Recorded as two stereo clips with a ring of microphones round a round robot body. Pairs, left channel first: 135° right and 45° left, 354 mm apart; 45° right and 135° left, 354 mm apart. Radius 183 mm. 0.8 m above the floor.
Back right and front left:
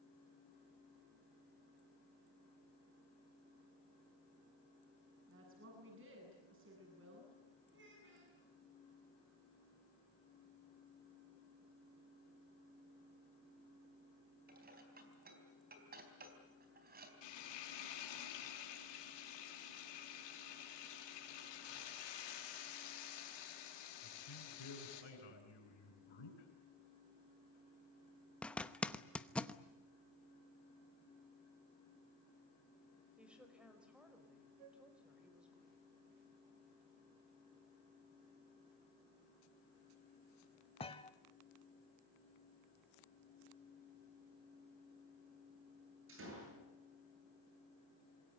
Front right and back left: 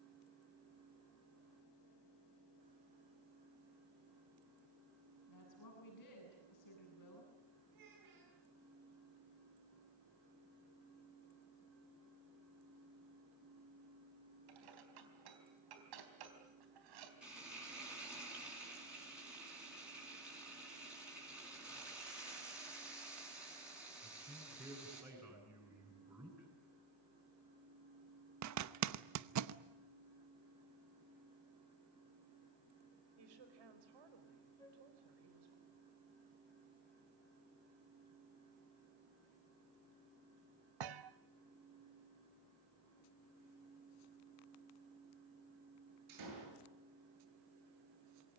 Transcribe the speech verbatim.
That's what we did, asserted Will. Can't bear the sight on you, you brute. He shook hands hard on me. I told her he was fine.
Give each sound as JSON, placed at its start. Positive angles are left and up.
{"t": 5.3, "sound": "a woman speaking", "azimuth_deg": -10, "distance_m": 9.0}
{"t": 7.7, "sound": "a child speaking", "azimuth_deg": 105, "distance_m": 7.5}
{"t": 14.5, "sound": "dishes clattering", "azimuth_deg": 110, "distance_m": 4.0}
{"t": 17.2, "sound": "frying", "azimuth_deg": -140, "distance_m": 7.5}
{"t": 24.0, "sound": "a man speaking", "azimuth_deg": -140, "distance_m": 9.0}
{"t": 28.4, "sound": "a zipper", "azimuth_deg": 140, "distance_m": 1.0}
{"t": 33.2, "sound": "a woman speaking", "azimuth_deg": 130, "distance_m": 4.5}
{"t": 34.6, "sound": "a flute", "azimuth_deg": 35, "distance_m": 2.5}
{"t": 40.8, "sound": "a thud", "azimuth_deg": 150, "distance_m": 1.0}
{"t": 46.1, "sound": "a door slam", "azimuth_deg": 100, "distance_m": 9.5}